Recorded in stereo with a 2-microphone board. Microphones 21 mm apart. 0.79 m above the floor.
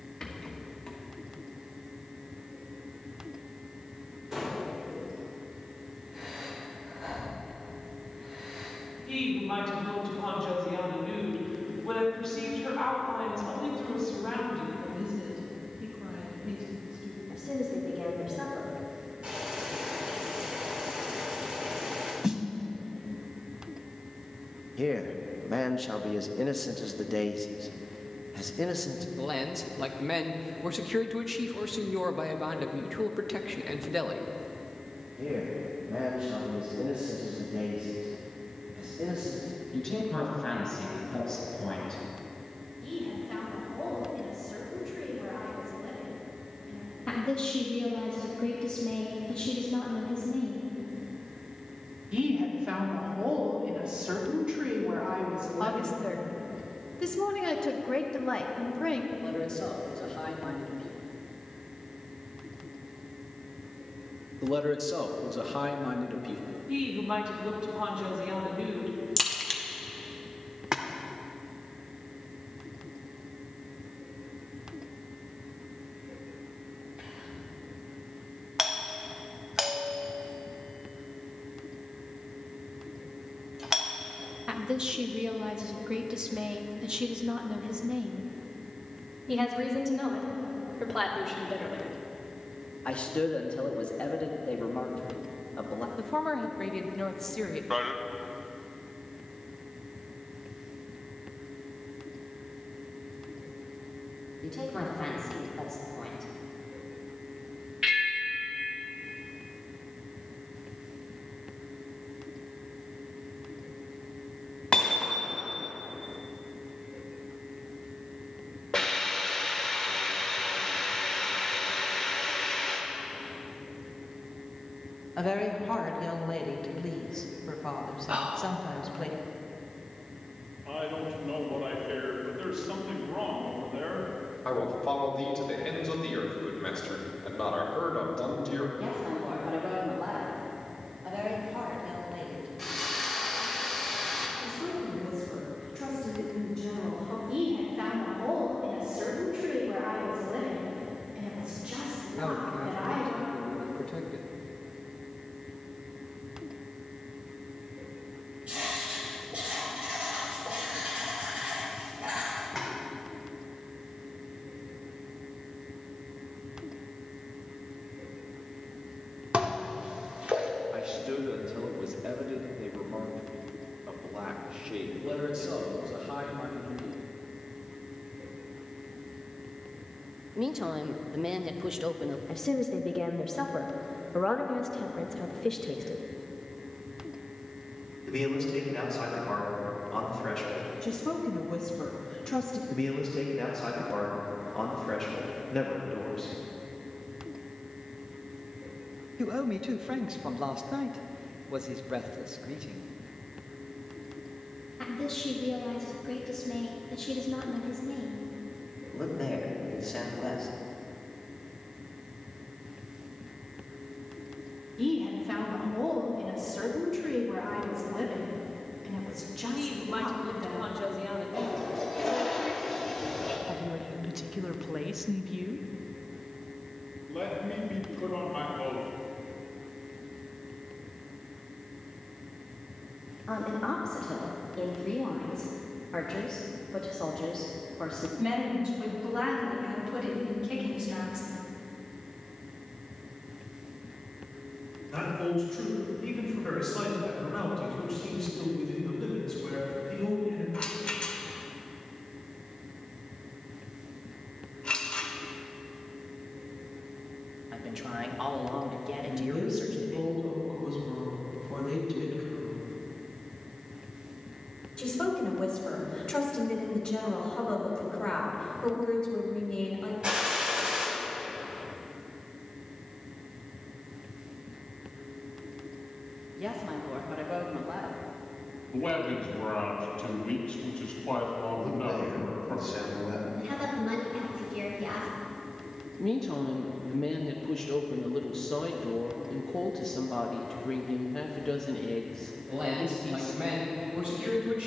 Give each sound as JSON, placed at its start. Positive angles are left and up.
{"t": 0.2, "sound": "a rattle", "side_deg": 40, "distance_m": 1.2}
{"t": 4.3, "sound": "breathing", "side_deg": -25, "distance_m": 2.5}
{"t": 9.1, "sound": "a woman speaking", "side_deg": 15, "distance_m": 4.5}
{"t": 14.8, "sound": "a woman speaking", "side_deg": -50, "distance_m": 1.3}
{"t": 17.3, "sound": "a woman speaking", "side_deg": -25, "distance_m": 2.5}
{"t": 19.2, "sound": "boiling", "side_deg": -70, "distance_m": 3.0}
{"t": 22.2, "sound": "a snare drum", "side_deg": -30, "distance_m": 0.7}
{"t": 24.8, "sound": "a man speaking", "side_deg": 5, "distance_m": 0.6}
{"t": 29.2, "sound": "a man speaking", "side_deg": -5, "distance_m": 0.6}
{"t": 35.2, "sound": "a man speaking", "side_deg": -60, "distance_m": 1.7}
{"t": 39.7, "sound": "a woman speaking", "side_deg": 30, "distance_m": 4.0}
{"t": 42.8, "sound": "a woman speaking", "side_deg": -5, "distance_m": 4.5}
{"t": 47.1, "sound": "a woman speaking", "side_deg": 40, "distance_m": 1.0}
{"t": 52.1, "sound": "a woman speaking", "side_deg": -55, "distance_m": 1.6}
{"t": 55.6, "sound": "a woman speaking", "side_deg": 40, "distance_m": 0.9}
{"t": 59.1, "sound": "a man speaking", "side_deg": 35, "distance_m": 1.4}
{"t": 64.4, "sound": "a man speaking", "side_deg": -5, "distance_m": 0.8}
{"t": 66.7, "sound": "a woman speaking", "side_deg": -50, "distance_m": 2.5}
{"t": 69.2, "sound": "a crack", "side_deg": 5, "distance_m": 0.9}
{"t": 70.7, "sound": "a splash", "side_deg": -30, "distance_m": 0.7}
{"t": 77.0, "sound": "whispering", "side_deg": -65, "distance_m": 2.5}
{"t": 78.6, "sound": "a doorbell", "side_deg": -20, "distance_m": 0.8}
{"t": 84.5, "sound": "a woman speaking", "side_deg": -40, "distance_m": 0.8}
{"t": 89.3, "sound": "a woman speaking", "side_deg": -15, "distance_m": 1.7}
{"t": 92.8, "sound": "a man speaking", "side_deg": 65, "distance_m": 0.9}
{"t": 96.0, "sound": "a woman speaking", "side_deg": 20, "distance_m": 0.6}
{"t": 97.7, "sound": "a man speaking", "side_deg": -10, "distance_m": 0.6}
{"t": 104.4, "sound": "a woman speaking", "side_deg": 20, "distance_m": 1.4}
{"t": 107.8, "sound": "a bell", "side_deg": -25, "distance_m": 1.2}
{"t": 114.7, "sound": "hammering", "side_deg": 45, "distance_m": 2.5}
{"t": 118.7, "sound": "a hiss", "side_deg": 20, "distance_m": 1.7}
{"t": 125.2, "sound": "a woman speaking", "side_deg": 30, "distance_m": 0.9}
{"t": 128.1, "sound": "whispering", "side_deg": -70, "distance_m": 0.9}
{"t": 130.7, "sound": "a man speaking", "side_deg": -30, "distance_m": 1.7}
{"t": 134.4, "sound": "a man speaking", "side_deg": 30, "distance_m": 1.6}
{"t": 138.8, "sound": "a woman speaking", "side_deg": -60, "distance_m": 1.2}
{"t": 141.0, "sound": "a woman speaking", "side_deg": -65, "distance_m": 3.0}
{"t": 142.6, "sound": "sawing", "side_deg": 0, "distance_m": 2.5}
{"t": 144.4, "sound": "a woman speaking", "side_deg": 10, "distance_m": 1.7}
{"t": 147.3, "sound": "a woman speaking", "side_deg": -65, "distance_m": 2.0}
{"t": 152.2, "sound": "a man speaking", "side_deg": 40, "distance_m": 0.8}
{"t": 158.5, "sound": "writing", "side_deg": -80, "distance_m": 3.5}
{"t": 162.6, "sound": "a splash", "side_deg": -20, "distance_m": 3.0}
{"t": 169.3, "sound": "dishes clattering", "side_deg": -70, "distance_m": 1.0}
{"t": 170.7, "sound": "a man speaking", "side_deg": -40, "distance_m": 1.1}
{"t": 174.9, "sound": "a man speaking", "side_deg": -45, "distance_m": 2.5}
{"t": 180.3, "sound": "a woman speaking", "side_deg": -25, "distance_m": 0.5}
{"t": 182.3, "sound": "a woman speaking", "side_deg": 15, "distance_m": 0.7}
{"t": 188.1, "sound": "a man speaking", "side_deg": 20, "distance_m": 2.5}
{"t": 190.8, "sound": "a woman speaking", "side_deg": 35, "distance_m": 1.0}
{"t": 192.7, "sound": "a man speaking", "side_deg": 20, "distance_m": 0.9}
{"t": 199.2, "sound": "a man speaking", "side_deg": -35, "distance_m": 0.5}
{"t": 204.8, "sound": "a woman speaking", "side_deg": 20, "distance_m": 1.1}
{"t": 208.9, "sound": "a man speaking", "side_deg": 15, "distance_m": 1.9}
{"t": 214.8, "sound": "a woman speaking", "side_deg": 0, "distance_m": 1.6}
{"t": 219.5, "sound": "a woman speaking", "side_deg": -10, "distance_m": 1.6}
{"t": 221.3, "sound": "a toilet flushing", "side_deg": 10, "distance_m": 1.8}
{"t": 223.5, "sound": "a woman speaking", "side_deg": -15, "distance_m": 0.5}
{"t": 227.1, "sound": "a man speaking", "side_deg": 0, "distance_m": 1.9}
{"t": 233.3, "sound": "a woman speaking", "side_deg": 25, "distance_m": 0.9}
{"t": 238.2, "sound": "a woman speaking", "side_deg": -40, "distance_m": 4.0}
{"t": 244.9, "sound": "a man speaking", "side_deg": 20, "distance_m": 3.0}
{"t": 250.5, "sound": "a rattle", "side_deg": 50, "distance_m": 0.7}
{"t": 257.5, "sound": "a man speaking", "side_deg": -20, "distance_m": 0.9}
{"t": 259.0, "sound": "a woman speaking", "side_deg": -15, "distance_m": 4.0}
{"t": 264.8, "sound": "a woman speaking", "side_deg": 45, "distance_m": 2.0}
{"t": 270.0, "sound": "a gunshot", "side_deg": -50, "distance_m": 2.0}
{"t": 276.4, "sound": "a woman speaking", "side_deg": -30, "distance_m": 0.8}
{"t": 278.7, "sound": "a man speaking", "side_deg": 60, "distance_m": 1.5}
{"t": 281.6, "sound": "a man speaking", "side_deg": -5, "distance_m": 2.5}
{"t": 283.4, "sound": "a woman speaking", "side_deg": -55, "distance_m": 3.5}
{"t": 286.0, "sound": "a woman speaking", "side_deg": 15, "distance_m": 0.7}
{"t": 292.5, "sound": "a man speaking", "side_deg": -75, "distance_m": 4.0}